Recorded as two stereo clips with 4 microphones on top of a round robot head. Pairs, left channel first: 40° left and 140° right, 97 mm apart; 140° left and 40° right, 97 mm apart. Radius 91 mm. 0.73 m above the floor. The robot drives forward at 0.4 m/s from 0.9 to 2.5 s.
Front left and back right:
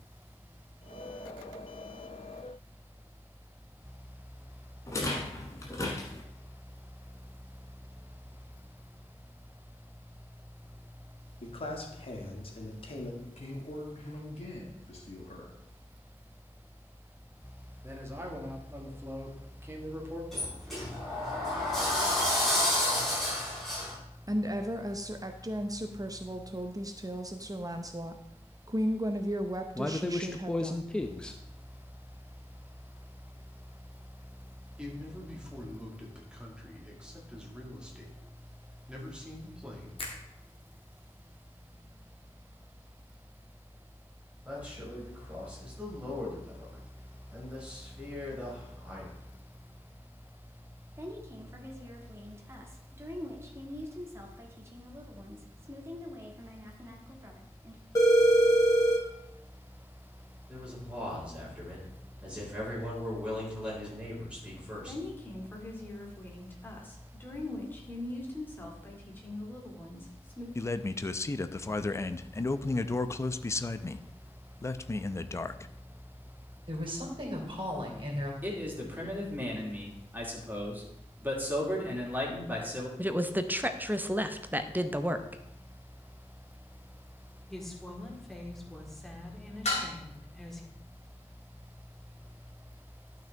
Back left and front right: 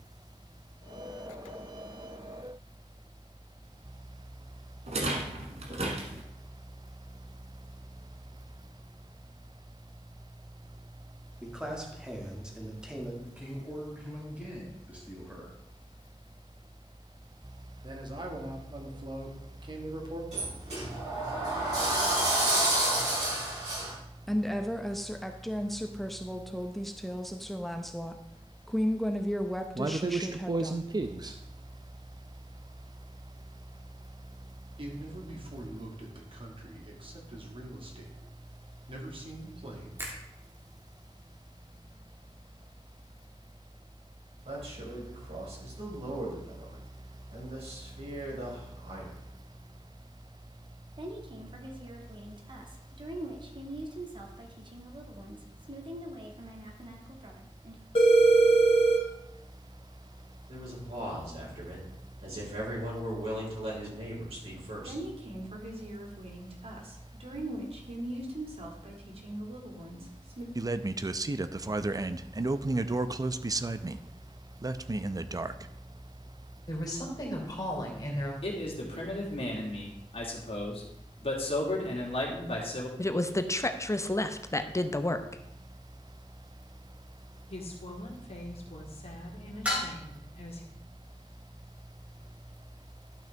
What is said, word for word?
We clasped hands, and Tamon came ordered him again to steal her. Then as I went up on the float, came the report. And ever as Sir Ector and Sir Percival told these tales of Sir Lancelot, Queen Guinevere wept Why as she should have done. Why do they wish to poison pigs? He had never before looked at the country except as real estate, never seen the plain. But surely the cross is the lower the metal, and the sphere the higher. Then he came for his year of waiting to us, during which he amused himself by teaching the little ones, smoothing the way for my mathematical brother. And there was a pause after it, as if everyone were willing to let his neighbor speak first. Then he came for his year of waiting to us, during which he amused himself by teaching the little ones. He led me to a seat at the farther end, and opening a door close beside me, left me in the dark. There was something appalling in their... It is the primitive man in me, I suppose, but sobered and enlightened by civil... But it was the treacherous left that did the work. His swollen face was sad and ashamed as he...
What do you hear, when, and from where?
4.9 s a rattle: 20° right, 1.2 m
11.4 s a man speaking: 40° left, 1.7 m
13.2 s a man speaking: 35° left, 3.5 m
17.8 s a man speaking: 75° right, 1.7 m
20.3 s a sliding door: 45° right, 5.5 m
24.3 s a woman speaking: 135° right, 0.7 m
29.8 s a man speaking: 35° right, 0.6 m
34.8 s a man speaking: 55° right, 2 m
40.0 s a finger snap: 25° left, 1.9 m
44.5 s a man speaking: 60° right, 3.5 m
51.0 s a woman speaking: 75° right, 1.7 m
58.0 s a phone ringing: 100° left, 2 m
60.5 s a man speaking: 60° right, 4 m
64.9 s a woman speaking: 25° right, 2.0 m
70.5 s a man speaking: 10° right, 0.5 m
76.7 s a woman speaking: 170° right, 2.5 m
78.4 s a man speaking: 155° left, 2.5 m
83.0 s a woman speaking: 165° left, 0.8 m
87.5 s a woman speaking: 130° left, 1.8 m
89.7 s dishes clattering: 35° left, 3 m